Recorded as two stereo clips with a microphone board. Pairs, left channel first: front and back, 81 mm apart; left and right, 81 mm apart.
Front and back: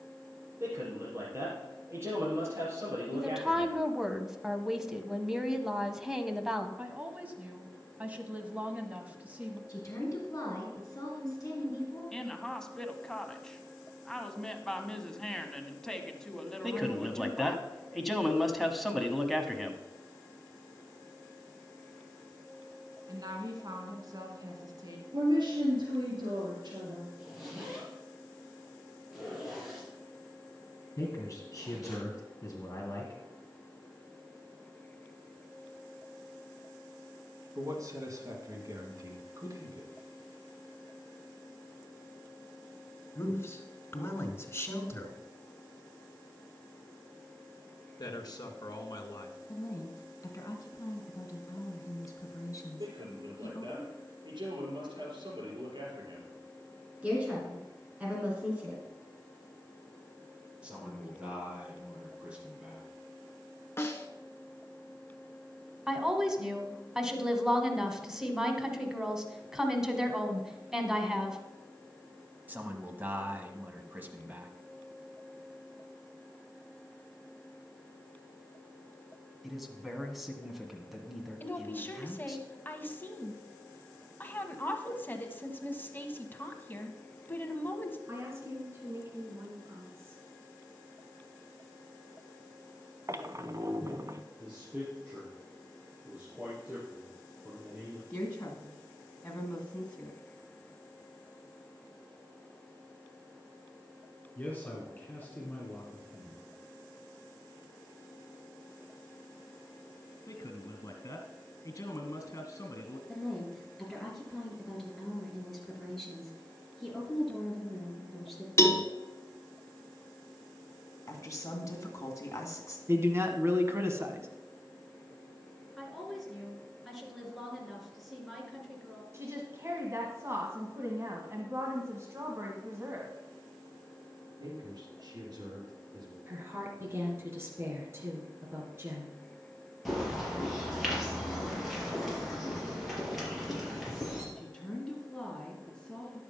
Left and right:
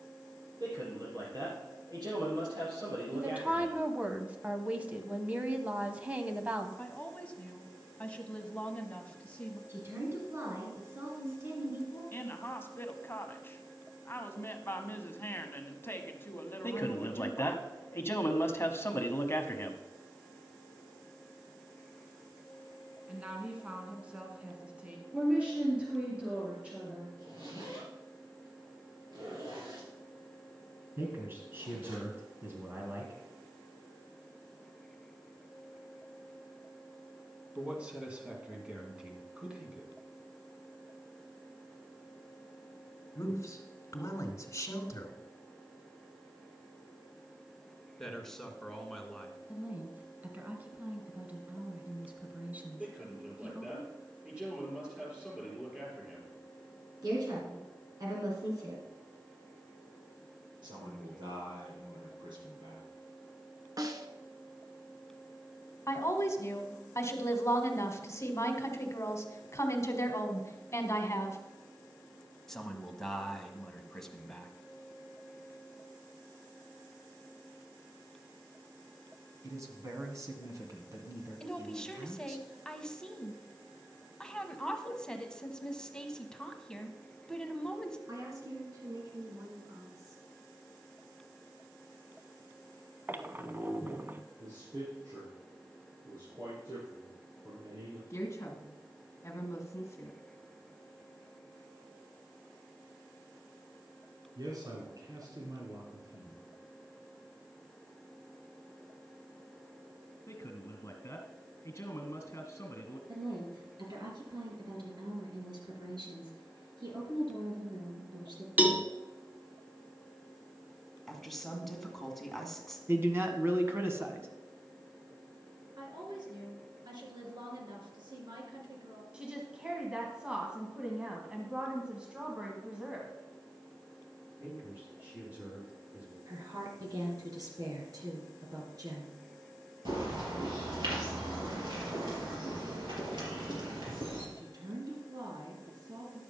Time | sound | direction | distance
0.6 | a man speaking | 125° right | 5 m
3.1 | a woman speaking | 105° right | 1.0 m
6.8 | a woman speaking | 135° left | 1.2 m
9.7 | a woman speaking | 45° right | 2.5 m
12.1 | a woman speaking | 75° left | 1.1 m
16.6 | a man speaking | 85° left | 1.1 m
23.1 | a woman speaking | 160° right | 1.9 m
25.1 | a woman speaking | 165° right | 4 m
27.2 | a zipper | 90° right | 5 m
31.0 | a man speaking | 40° right | 2.5 m
37.5 | a man speaking | 160° right | 2 m
43.1 | a man speaking | 45° left | 1.8 m
48.0 | a man speaking | 5° left | 1.7 m
49.5 | a woman speaking | 25° right | 2 m
52.8 | a man speaking | 170° right | 4.5 m
57.0 | a woman speaking | 110° right | 3 m
60.6 | a man speaking | 105° right | 4.5 m
63.8 | a snare drum | 55° right | 1.1 m
65.9 | a woman speaking | 100° left | 1.4 m
72.5 | a man speaking | 165° left | 1.2 m
79.4 | a man speaking | 90° right | 1.9 m
81.4 | a woman speaking | 20° left | 1.2 m
88.1 | a woman speaking | 130° right | 2.5 m
93.1 | a squeak | 145° right | 0.6 m
94.4 | a man speaking | 110° right | 5 m
98.1 | a woman speaking | 60° left | 1.9 m
104.3 | a man speaking | 65° right | 3 m
110.3 | a man speaking | 40° left | 2 m
113.1 | a woman speaking | 85° right | 4 m
118.6 | a cowbell | 30° right | 1.1 m
121.1 | a woman speaking | 5° left | 2 m
122.9 | a man speaking | 135° right | 1.4 m
125.8 | a woman speaking | 90° right | 3 m
129.1 | a woman speaking | 155° right | 1.5 m
134.4 | a man speaking | 160° right | 4 m
136.3 | a woman speaking | 125° right | 3 m
139.8 | a bird | 90° right | 4 m
144.3 | a woman speaking | 75° right | 3 m